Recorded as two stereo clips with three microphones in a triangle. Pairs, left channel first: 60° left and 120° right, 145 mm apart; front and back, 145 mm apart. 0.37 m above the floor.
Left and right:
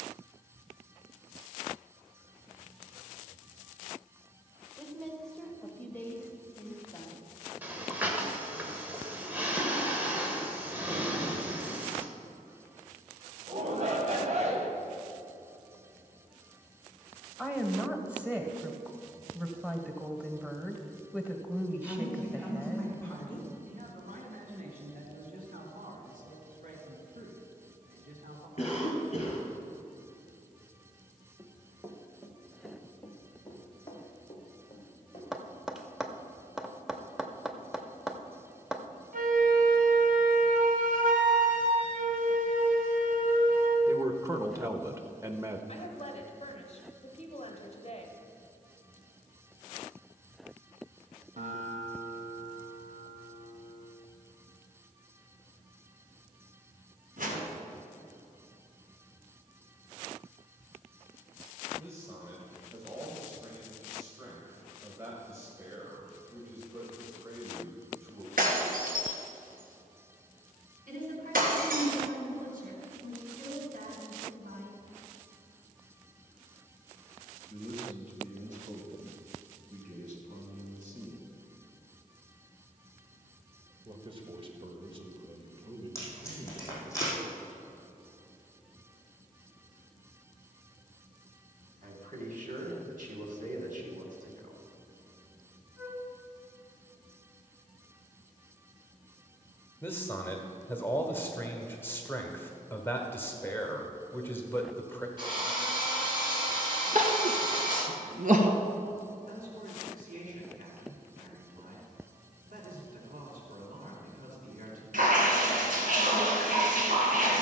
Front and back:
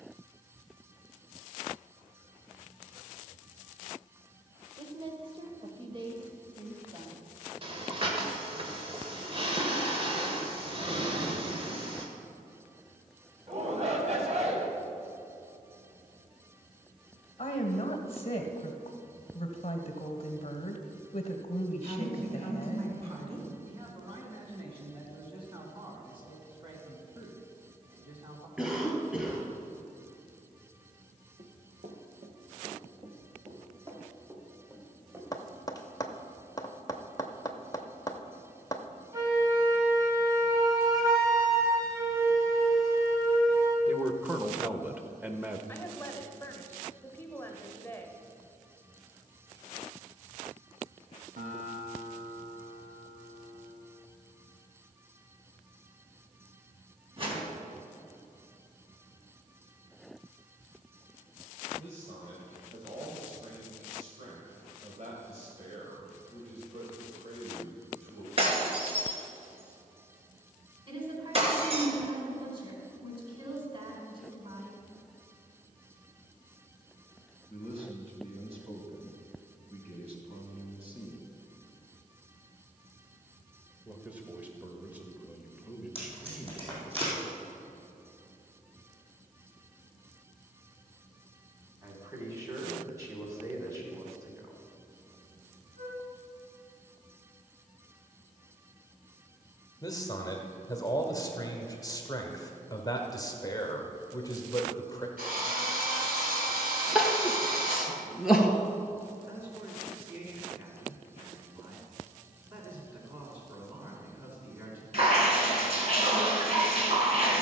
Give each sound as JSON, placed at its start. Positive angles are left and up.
{"t": 4.8, "sound": "a woman speaking", "azimuth_deg": 160, "distance_m": 1.2}
{"t": 7.6, "sound": "breathing", "azimuth_deg": 170, "distance_m": 1.7}
{"t": 13.5, "sound": "a shout", "azimuth_deg": -150, "distance_m": 2.5}
{"t": 17.4, "sound": "a woman speaking", "azimuth_deg": -40, "distance_m": 1.5}
{"t": 21.8, "sound": "a woman speaking", "azimuth_deg": 135, "distance_m": 4.5}
{"t": 23.6, "sound": "a man speaking", "azimuth_deg": -130, "distance_m": 3.0}
{"t": 28.6, "sound": "a cough", "azimuth_deg": 95, "distance_m": 3.0}
{"t": 31.4, "sound": "running footsteps", "azimuth_deg": 180, "distance_m": 2.0}
{"t": 35.3, "sound": "tapping", "azimuth_deg": -35, "distance_m": 0.9}
{"t": 39.1, "sound": "a flute", "azimuth_deg": -120, "distance_m": 2.5}
{"t": 43.9, "sound": "a man speaking", "azimuth_deg": -120, "distance_m": 0.9}
{"t": 45.7, "sound": "a woman speaking", "azimuth_deg": 70, "distance_m": 1.4}
{"t": 51.4, "sound": "a guitar", "azimuth_deg": -160, "distance_m": 3.5}
{"t": 57.2, "sound": "a whoosh", "azimuth_deg": -130, "distance_m": 3.5}
{"t": 61.8, "sound": "a man speaking", "azimuth_deg": 175, "distance_m": 2.0}
{"t": 68.4, "sound": "breaking glass", "azimuth_deg": -135, "distance_m": 3.0}
{"t": 70.9, "sound": "a woman speaking", "azimuth_deg": -125, "distance_m": 4.0}
{"t": 77.5, "sound": "a man speaking", "azimuth_deg": -140, "distance_m": 3.0}
{"t": 83.8, "sound": "a man speaking", "azimuth_deg": -105, "distance_m": 1.6}
{"t": 86.0, "sound": "tape being pulled", "azimuth_deg": 130, "distance_m": 4.5}
{"t": 91.8, "sound": "a man speaking", "azimuth_deg": -115, "distance_m": 3.0}
{"t": 95.8, "sound": "a flute", "azimuth_deg": 160, "distance_m": 3.5}
{"t": 99.8, "sound": "a man speaking", "azimuth_deg": 5, "distance_m": 1.4}
{"t": 105.2, "sound": "a drill", "azimuth_deg": -175, "distance_m": 4.0}
{"t": 107.0, "sound": "crying", "azimuth_deg": -95, "distance_m": 1.4}
{"t": 109.3, "sound": "a man speaking", "azimuth_deg": -125, "distance_m": 3.0}
{"t": 114.9, "sound": "dripping", "azimuth_deg": -135, "distance_m": 2.5}